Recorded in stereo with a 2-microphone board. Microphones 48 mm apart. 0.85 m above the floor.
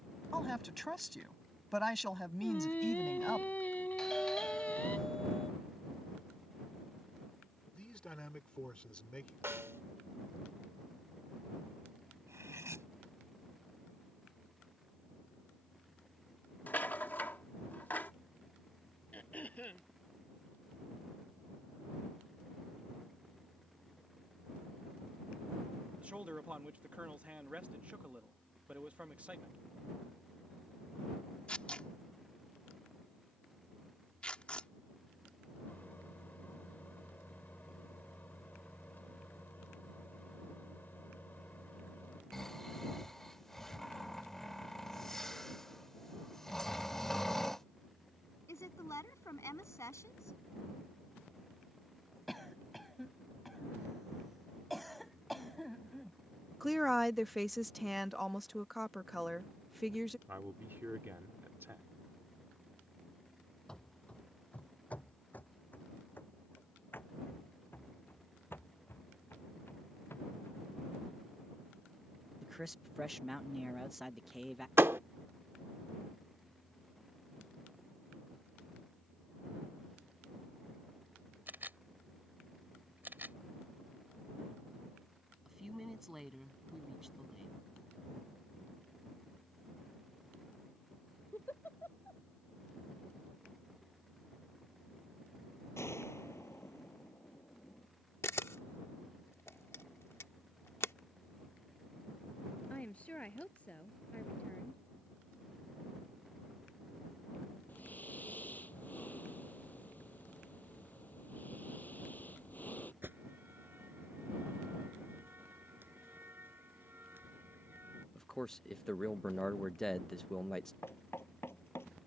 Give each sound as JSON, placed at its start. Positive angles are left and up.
{"t": 0.3, "sound": "a woman speaking", "side_deg": 0}
{"t": 2.4, "sound": "singing", "side_deg": 35}
{"t": 4.0, "sound": "a doorbell", "side_deg": 10}
{"t": 7.7, "sound": "a man speaking", "side_deg": 20}
{"t": 9.4, "sound": "a snare drum", "side_deg": -60}
{"t": 12.3, "sound": "cutlery clinking", "side_deg": -75}
{"t": 16.7, "sound": "a rattle", "side_deg": 40}
{"t": 19.1, "sound": "throat clearing", "side_deg": 30}
{"t": 26.0, "sound": "a man speaking", "side_deg": -30}
{"t": 31.5, "sound": "tearing paper", "side_deg": 25}
{"t": 35.7, "sound": "a microwave", "side_deg": 45}
{"t": 42.3, "sound": "snoring", "side_deg": 10}
{"t": 48.5, "sound": "a woman speaking", "side_deg": 80}
{"t": 52.3, "sound": "a cough", "side_deg": 0}
{"t": 56.6, "sound": "a woman speaking", "side_deg": 0}
{"t": 60.3, "sound": "a man speaking", "side_deg": -50}
{"t": 63.7, "sound": "running footsteps", "side_deg": 15}
{"t": 72.4, "sound": "a man speaking", "side_deg": -5}
{"t": 74.8, "sound": "a thud", "side_deg": -55}
{"t": 81.5, "sound": "a camera shutter", "side_deg": -40}
{"t": 85.5, "sound": "a woman speaking", "side_deg": -5}
{"t": 91.3, "sound": "a giggle", "side_deg": 45}
{"t": 95.8, "sound": "a gunshot", "side_deg": 70}
{"t": 98.2, "sound": "a camera shutter", "side_deg": 65}
{"t": 102.7, "sound": "a woman speaking", "side_deg": 25}
{"t": 107.7, "sound": "breathing", "side_deg": 35}
{"t": 113.0, "sound": "an alarm", "side_deg": -45}
{"t": 118.2, "sound": "a man speaking", "side_deg": 10}
{"t": 120.8, "sound": "knocking", "side_deg": 55}